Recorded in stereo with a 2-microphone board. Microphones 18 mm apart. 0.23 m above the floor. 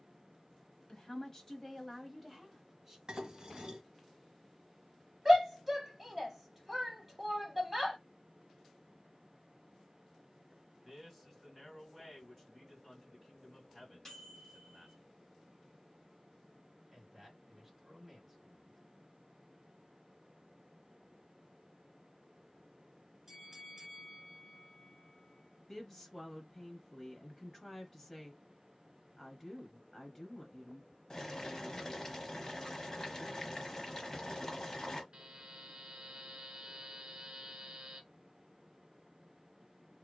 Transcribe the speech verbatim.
But how much do they allow you to hatch? Mister Penis, turn toward the mountain. This is the narrow way which leadeth unto the kingdom of heaven, said the master. And that finished the romance. Bibbs swallowed painfully and contrived to say, I do, I do want you to...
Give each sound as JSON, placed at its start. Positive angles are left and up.
{"t": 0.9, "sound": "a woman speaking", "side_deg": 30, "distance_m": 1.1}
{"t": 3.1, "sound": "dishes clattering", "side_deg": -40, "distance_m": 0.9}
{"t": 5.2, "sound": "a shout", "side_deg": -5, "distance_m": 1.1}
{"t": 10.8, "sound": "a man speaking", "side_deg": 10, "distance_m": 2.0}
{"t": 14.1, "sound": "a microwave", "side_deg": 25, "distance_m": 1.5}
{"t": 16.9, "sound": "a man speaking", "side_deg": -20, "distance_m": 1.3}
{"t": 23.3, "sound": "a bell", "side_deg": -20, "distance_m": 1.5}
{"t": 25.7, "sound": "a woman speaking", "side_deg": 15, "distance_m": 1.0}
{"t": 31.1, "sound": "boiling", "side_deg": 30, "distance_m": 0.8}
{"t": 35.1, "sound": "a buzzer", "side_deg": -60, "distance_m": 0.8}